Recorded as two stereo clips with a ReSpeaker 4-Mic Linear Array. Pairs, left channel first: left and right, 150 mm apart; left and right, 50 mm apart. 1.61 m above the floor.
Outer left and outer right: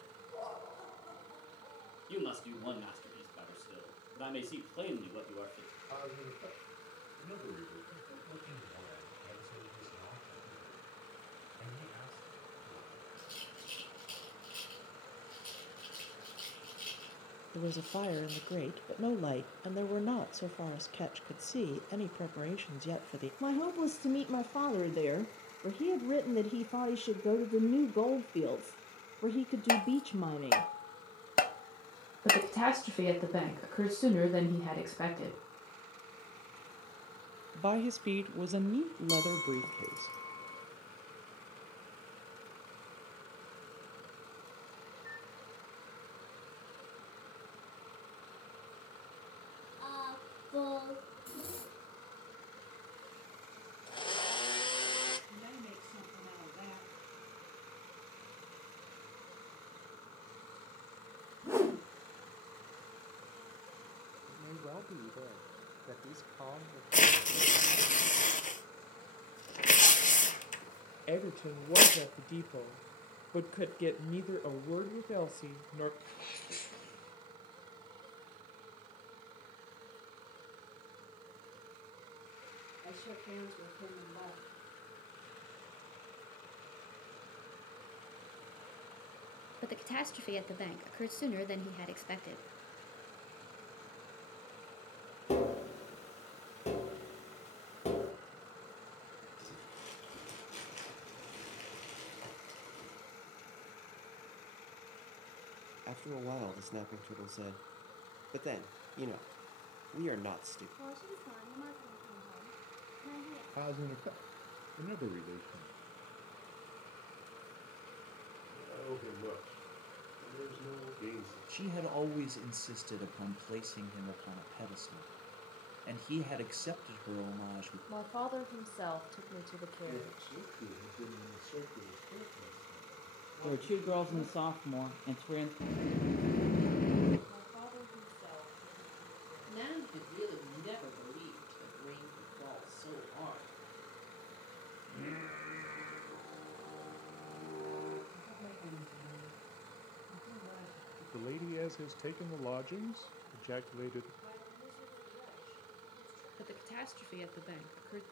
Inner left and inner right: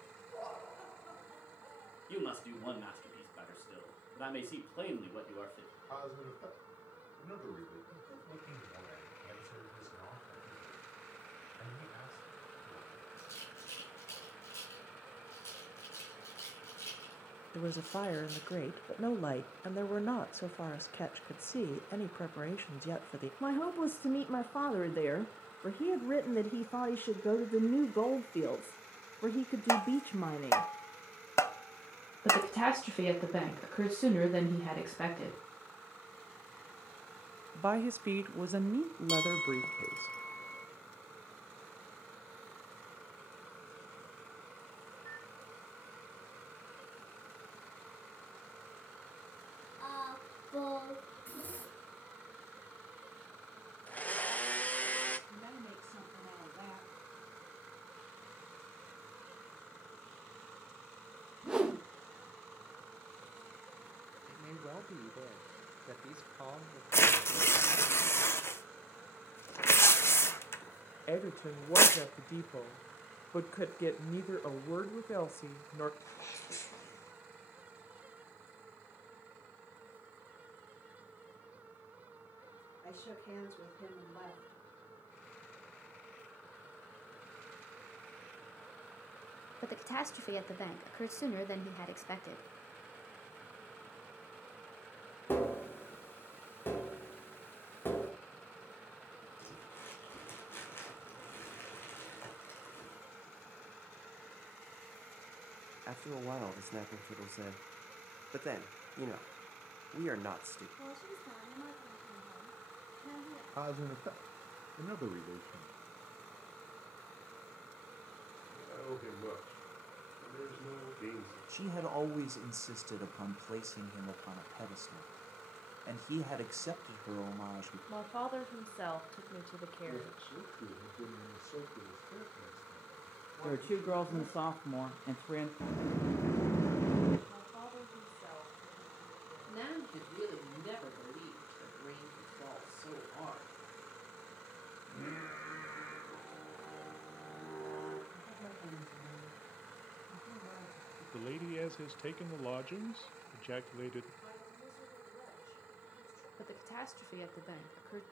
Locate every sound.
0.3 s laughter: 20° left (ahead or behind), 3.5 m; by 2.0 s 35° left (ahead or behind), 3 m
2.1 s a man speaking: 45° left (ahead or behind), 3.5 m
5.9 s a man speaking: 80° left, 6 m
7.9 s a man speaking: 75° left (ahead or behind), 6.5 m
13.2 s a rattle: 60° left (ahead or behind), 3.5 m
17.5 s a woman speaking: 50° left (ahead or behind), 0.7 m
23.4 s a woman speaking: 45° left (ahead or behind), 0.7 m
29.7 s tapping: 70° left (ahead or behind), 0.6 m
32.2 s a woman speaking: 20° left (ahead or behind), 2.5 m
37.5 s a woman speaking: 45° right (ahead or behind), 0.6 m
39.1 s a bell: 20° left (ahead or behind), 0.8 m
44.9 s a microwave: 80° left, 5 m
49.8 s singing: 40° left (ahead or behind), 4.5 m
51.2 s a zipper: 35° left (ahead or behind), 2.0 m
53.9 s a blender: 30° left (ahead or behind), 0.8 m
55.3 s a woman speaking: 70° right (ahead or behind), 3 m
61.4 s a whoosh: 15° right (ahead or behind), 1.2 m
64.3 s a man speaking: 25° right (ahead or behind), 1.1 m
66.9 s tearing paper: 55° left (ahead or behind), 0.9 m
71.1 s a woman speaking: 55° left (ahead or behind), 0.9 m
76.0 s a sneeze: 75° left (ahead or behind), 2.5 m
82.8 s a woman speaking: 60° left (ahead or behind), 4.5 m
89.6 s a woman speaking: 65° left (ahead or behind), 1.0 m
95.3 s tapping: 45° left (ahead or behind), 1.9 m
99.4 s crumpling: 50° left (ahead or behind), 3 m
105.8 s a man speaking: 50° right (ahead or behind), 0.8 m
110.8 s a woman speaking: 5° left (ahead or behind), 2.5 m
113.5 s a man speaking: 75° right (ahead or behind), 0.7 m
118.5 s a man speaking: 40° left (ahead or behind), 3.5 m
121.5 s a man speaking: 75° right (ahead or behind), 1.2 m
127.9 s a woman speaking: 25° left (ahead or behind), 1.8 m
129.9 s a man speaking: 80° left, 3 m
133.4 s a woman speaking: 45° left (ahead or behind), 0.7 m
135.6 s a sliding door: 70° left (ahead or behind), 0.9 m
137.3 s a woman speaking: 50° left (ahead or behind), 3 m
139.5 s a woman speaking: 50° left (ahead or behind), 4 m
144.9 s singing: 60° left (ahead or behind), 4 m
148.1 s a woman speaking: 70° left (ahead or behind), 4.5 m
151.1 s a man speaking: 20° left (ahead or behind), 0.7 m
154.2 s a woman speaking: 70° left (ahead or behind), 6 m
156.4 s a woman speaking: 85° left, 1.3 m